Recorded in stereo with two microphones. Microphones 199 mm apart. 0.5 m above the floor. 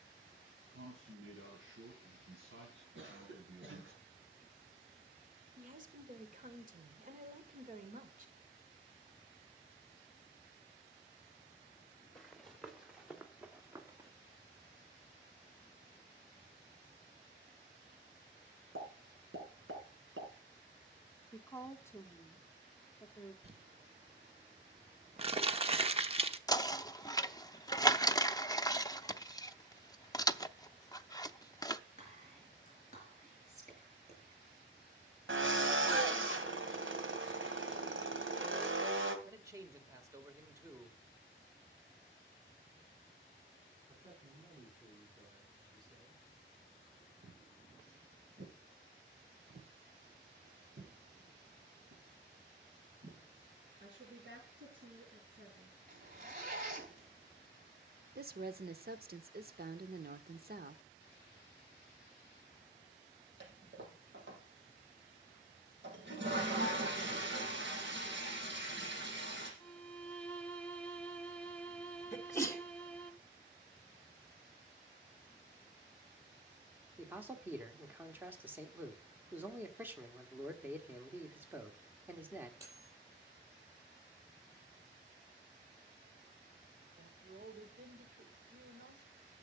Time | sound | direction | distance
0.7 | a man speaking | 80° right | 3.5 m
3.0 | a cough | 65° right (ahead or behind) | 5 m
5.6 | a woman speaking | 40° right (ahead or behind) | 2 m
12.2 | running footsteps | 5° left (ahead or behind) | 2.5 m
18.8 | a pop | 85° right | 3.5 m
21.3 | a woman speaking | 10° left (ahead or behind) | 1.0 m
23.4 | crumpling | 30° right (ahead or behind) | 0.9 m
26.5 | knocking | 20° left (ahead or behind) | 0.6 m
32.0 | whispering | 35° right (ahead or behind) | 9 m
35.3 | a drill | 75° right (ahead or behind) | 2.5 m
39.2 | a man speaking | 15° right (ahead or behind) | 1.9 m
43.9 | a man speaking | 20° right (ahead or behind) | 7 m
47.2 | footsteps | 55° right (ahead or behind) | 3.5 m
53.8 | a woman speaking | 60° right (ahead or behind) | 5 m
55.9 | a zipper | 45° right (ahead or behind) | 4.5 m
58.1 | a woman speaking | 50° right (ahead or behind) | 1.0 m
63.4 | a toilet flushing | 60° right (ahead or behind) | 5.5 m
69.6 | a violin | 5° left (ahead or behind) | 1.1 m
72.1 | a sneeze | 15° left (ahead or behind) | 1.5 m
77.0 | a man speaking | 10° right (ahead or behind) | 1.6 m
82.6 | cutlery clinking | 15° right (ahead or behind) | 9 m
87.0 | a woman speaking | 55° right (ahead or behind) | 2.5 m